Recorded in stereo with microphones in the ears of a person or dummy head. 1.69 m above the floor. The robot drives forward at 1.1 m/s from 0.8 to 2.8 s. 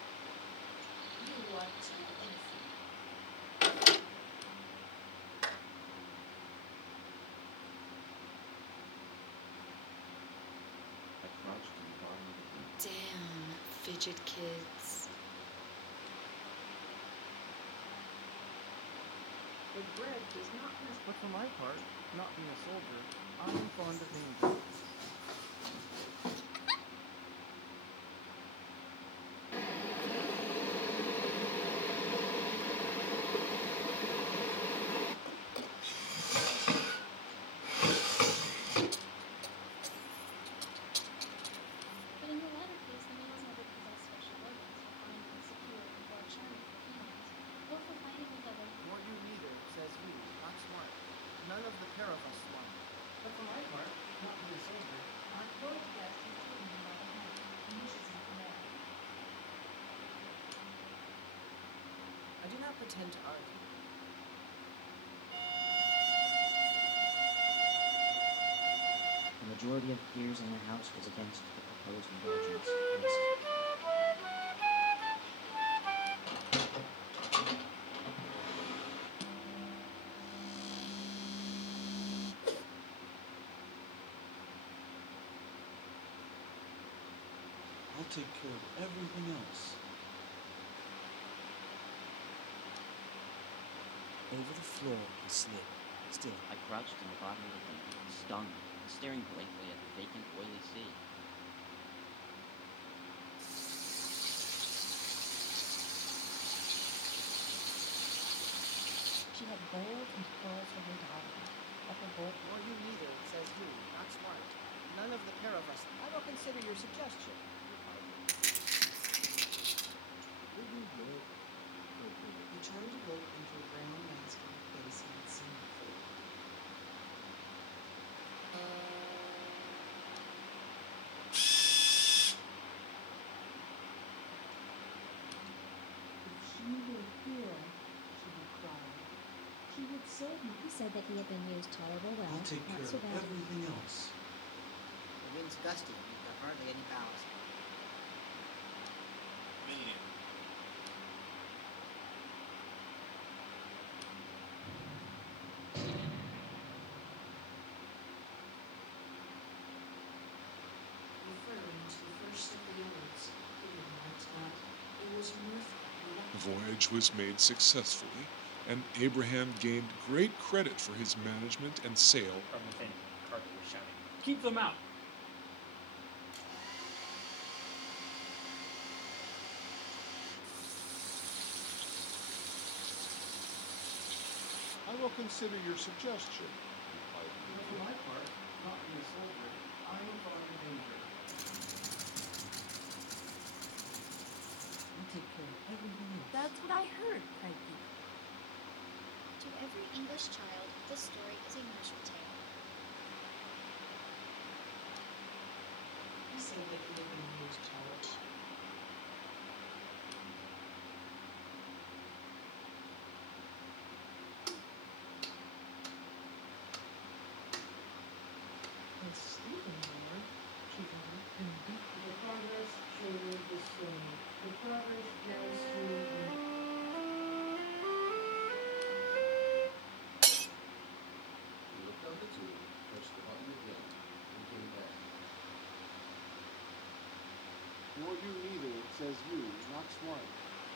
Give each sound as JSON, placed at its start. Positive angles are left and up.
{"t": 1.2, "sound": "a woman speaking", "side_deg": 30, "distance_m": 6.0}
{"t": 3.6, "sound": "a door slam", "side_deg": 45, "distance_m": 1.3}
{"t": 5.4, "sound": "a clap", "side_deg": -55, "distance_m": 5.5}
{"t": 11.2, "sound": "a man speaking", "side_deg": -40, "distance_m": 2.5}
{"t": 12.8, "sound": "a woman speaking", "side_deg": 0, "distance_m": 1.5}
{"t": 19.7, "sound": "a woman speaking", "side_deg": -10, "distance_m": 2.5}
{"t": 21.1, "sound": "a man speaking", "side_deg": -65, "distance_m": 0.5}
{"t": 23.5, "sound": "running footsteps", "side_deg": 10, "distance_m": 4.0}
{"t": 26.5, "sound": "a giggle", "side_deg": 60, "distance_m": 0.6}
{"t": 29.5, "sound": "boiling", "side_deg": 10, "distance_m": 1.0}
{"t": 35.2, "sound": "a drawer", "side_deg": 50, "distance_m": 6.0}
{"t": 38.9, "sound": "keys jangling", "side_deg": -20, "distance_m": 3.0}
{"t": 42.2, "sound": "a woman speaking", "side_deg": 25, "distance_m": 2.5}
{"t": 48.8, "sound": "a man speaking", "side_deg": -65, "distance_m": 1.1}
{"t": 53.2, "sound": "a man speaking", "side_deg": 30, "distance_m": 6.5}
{"t": 55.6, "sound": "a woman speaking", "side_deg": 5, "distance_m": 5.5}
{"t": 62.4, "sound": "a man speaking", "side_deg": -85, "distance_m": 2.0}
{"t": 65.3, "sound": "a violin", "side_deg": -25, "distance_m": 3.0}
{"t": 69.4, "sound": "a man speaking", "side_deg": 35, "distance_m": 0.9}
{"t": 72.2, "sound": "a flute", "side_deg": -10, "distance_m": 0.7}
{"t": 76.3, "sound": "a sliding door", "side_deg": 35, "distance_m": 1.0}
{"t": 79.2, "sound": "a microwave", "side_deg": 35, "distance_m": 1.5}
{"t": 82.4, "sound": "a whoosh", "side_deg": 60, "distance_m": 2.5}
{"t": 87.9, "sound": "a man speaking", "side_deg": -25, "distance_m": 1.5}
{"t": 94.3, "sound": "a man speaking", "side_deg": -80, "distance_m": 0.8}
{"t": 96.5, "sound": "a man speaking", "side_deg": 0, "distance_m": 1.0}
{"t": 103.4, "sound": "a running tap", "side_deg": -20, "distance_m": 1.8}
{"t": 109.3, "sound": "a woman speaking", "side_deg": 20, "distance_m": 1.4}
{"t": 112.4, "sound": "a man speaking", "side_deg": -85, "distance_m": 0.7}
{"t": 116.0, "sound": "a man speaking", "side_deg": 30, "distance_m": 0.6}
{"t": 118.3, "sound": "a crack", "side_deg": -50, "distance_m": 3.0}
{"t": 120.5, "sound": "a man speaking", "side_deg": 85, "distance_m": 0.9}
{"t": 122.5, "sound": "a woman speaking", "side_deg": 15, "distance_m": 4.5}
{"t": 128.5, "sound": "a guitar", "side_deg": -65, "distance_m": 1.5}
{"t": 131.3, "sound": "a drill", "side_deg": 40, "distance_m": 1.1}
{"t": 136.2, "sound": "a woman speaking", "side_deg": 15, "distance_m": 1.8}
{"t": 140.6, "sound": "a woman speaking", "side_deg": 50, "distance_m": 0.6}
{"t": 142.3, "sound": "a man speaking", "side_deg": 15, "distance_m": 3.5}
{"t": 145.2, "sound": "a man speaking", "side_deg": 75, "distance_m": 1.5}
{"t": 149.6, "sound": "a man speaking", "side_deg": -65, "distance_m": 1.9}
{"t": 154.6, "sound": "a gunshot", "side_deg": -15, "distance_m": 4.0}
{"t": 161.2, "sound": "a woman speaking", "side_deg": 50, "distance_m": 4.5}
{"t": 166.3, "sound": "a man speaking", "side_deg": -55, "distance_m": 0.6}
{"t": 172.5, "sound": "a man speaking", "side_deg": -15, "distance_m": 2.5}
{"t": 176.3, "sound": "a hair dryer", "side_deg": 50, "distance_m": 9.0}
{"t": 180.4, "sound": "a running tap", "side_deg": -50, "distance_m": 1.5}
{"t": 184.9, "sound": "a man speaking", "side_deg": 30, "distance_m": 0.6}
{"t": 187.5, "sound": "a man speaking", "side_deg": 30, "distance_m": 9.5}
{"t": 191.3, "sound": "typing on a keyboard", "side_deg": 20, "distance_m": 8.0}
{"t": 194.9, "sound": "a man speaking", "side_deg": 35, "distance_m": 1.5}
{"t": 196.3, "sound": "a woman speaking", "side_deg": 55, "distance_m": 0.8}
{"t": 199.4, "sound": "a woman speaking", "side_deg": -75, "distance_m": 3.0}
{"t": 206.3, "sound": "a woman speaking", "side_deg": 40, "distance_m": 7.5}
{"t": 208.0, "sound": "a cowbell", "side_deg": 70, "distance_m": 1.0}
{"t": 214.5, "sound": "a clap", "side_deg": -65, "distance_m": 3.5}
{"t": 219.0, "sound": "a woman speaking", "side_deg": -55, "distance_m": 4.0}
{"t": 221.9, "sound": "a woman speaking", "side_deg": 50, "distance_m": 7.0}
{"t": 225.3, "sound": "a flute", "side_deg": -45, "distance_m": 1.9}
{"t": 230.2, "sound": "breaking glass", "side_deg": -70, "distance_m": 4.0}
{"t": 231.7, "sound": "a man speaking", "side_deg": 35, "distance_m": 8.5}
{"t": 237.9, "sound": "a man speaking", "side_deg": -5, "distance_m": 1.4}